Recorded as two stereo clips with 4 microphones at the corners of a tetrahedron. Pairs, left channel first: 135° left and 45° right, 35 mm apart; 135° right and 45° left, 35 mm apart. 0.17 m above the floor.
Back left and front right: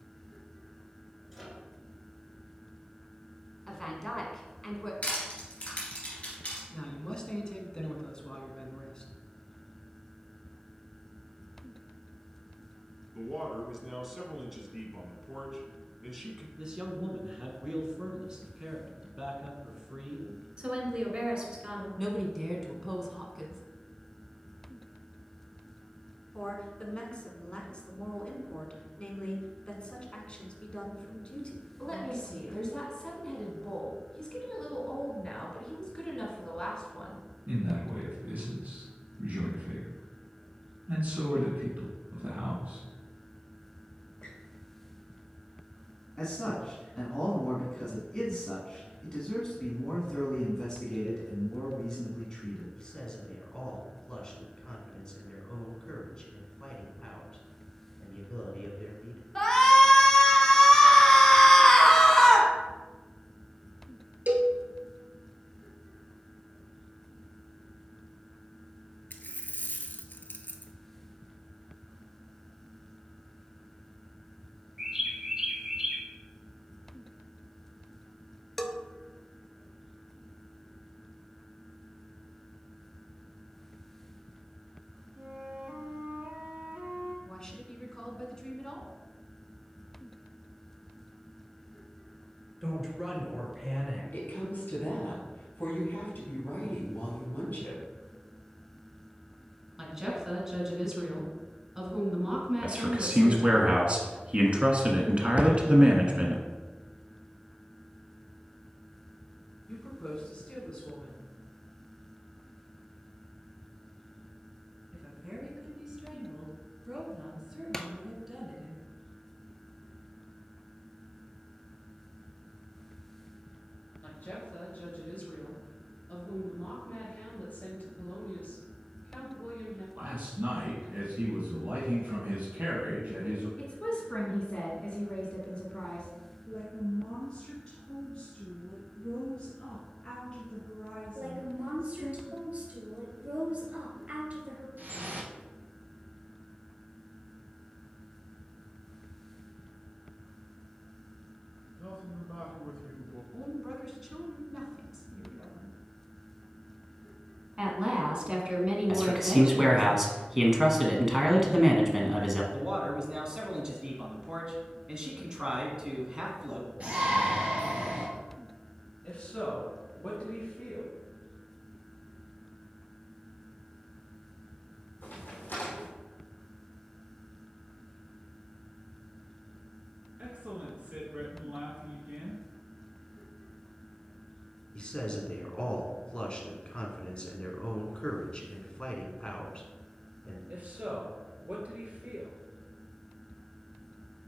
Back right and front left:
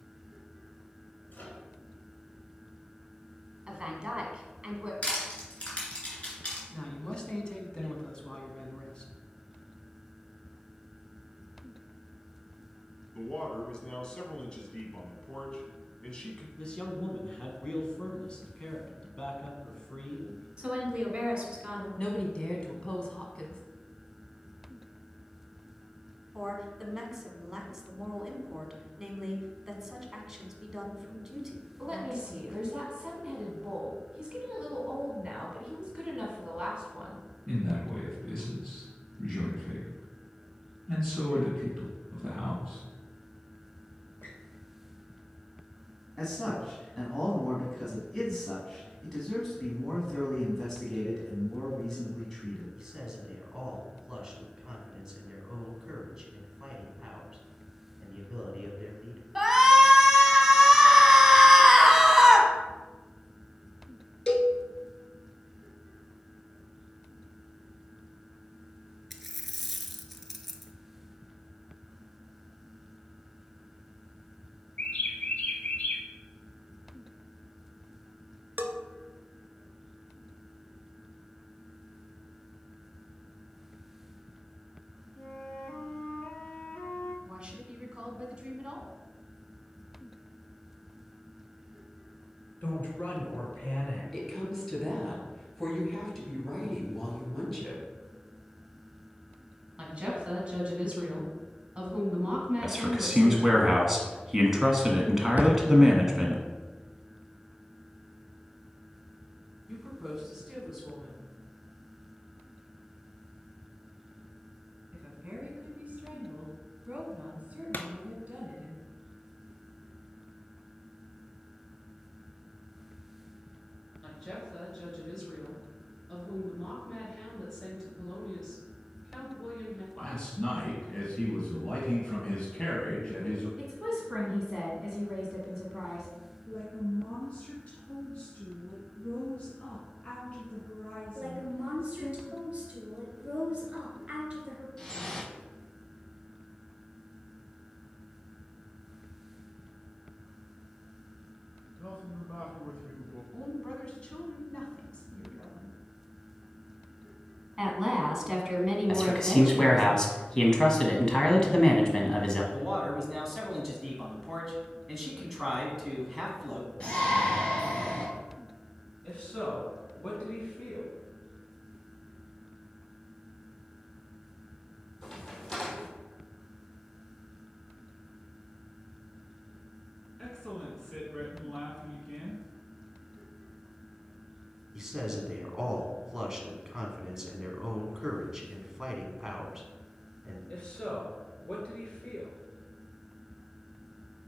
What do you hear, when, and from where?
1.3 s a microwave: 135° right, 1.6 m
3.7 s a woman speaking: 70° left, 1.2 m
5.0 s crushing: 175° left, 2.5 m
6.7 s a man speaking: straight behind, 1.2 m
13.1 s a man speaking: 125° right, 1.0 m
16.6 s a man speaking: 90° right, 1.3 m
20.6 s a woman speaking: 5° right, 1.6 m
22.0 s a woman speaking: 140° right, 1.1 m
26.3 s a woman speaking: 115° left, 1.2 m
31.8 s a woman speaking: 85° left, 1.4 m
37.5 s a man speaking: 60° right, 3 m
44.2 s a squeak: 165° right, 2.5 m
46.2 s a man speaking: 155° left, 1.3 m
52.8 s a man speaking: 105° left, 1.5 m
59.4 s a shout: 100° left, 1.0 m
64.3 s a cowbell: 70° right, 0.9 m
69.1 s a dropped coin: 135° left, 0.6 m
74.8 s a bird: 115° right, 0.9 m
78.6 s a bell: 50° left, 0.5 m
85.2 s a flute: 80° right, 0.8 m
87.2 s a woman speaking: 80° left, 1.2 m
92.6 s a woman speaking: 130° right, 2 m
94.1 s a woman speaking: 145° left, 2.5 m
99.8 s a woman speaking: 20° left, 1.7 m
102.6 s a man speaking: 35° right, 1.3 m
105.4 s a thud: straight ahead, 0.6 m
109.7 s a woman speaking: 120° left, 1.4 m
114.9 s a woman speaking: 30° left, 1.4 m
117.7 s a pop: 150° right, 0.5 m
124.0 s a woman speaking: 150° left, 2.5 m
129.9 s a man speaking: 60° right, 3 m
133.6 s a woman speaking: 130° left, 1.2 m
136.5 s a woman speaking: 175° right, 1.9 m
141.2 s a woman speaking: 15° right, 2.5 m
144.8 s dripping: 65° right, 1.4 m
151.8 s a man speaking: 165° right, 2 m
153.3 s a woman speaking: 125° right, 1.3 m
157.6 s a woman speaking: 25° right, 1.3 m
158.9 s a man speaking: 110° right, 1.1 m
162.5 s a man speaking: 45° right, 1.5 m
166.8 s a shout: 75° right, 2.5 m
169.0 s a man speaking: straight behind, 2 m
175.0 s a crack: 155° left, 2.5 m
180.2 s a man speaking: 55° right, 2 m
184.8 s a man speaking: 110° left, 1.1 m
190.5 s a man speaking: 75° right, 2 m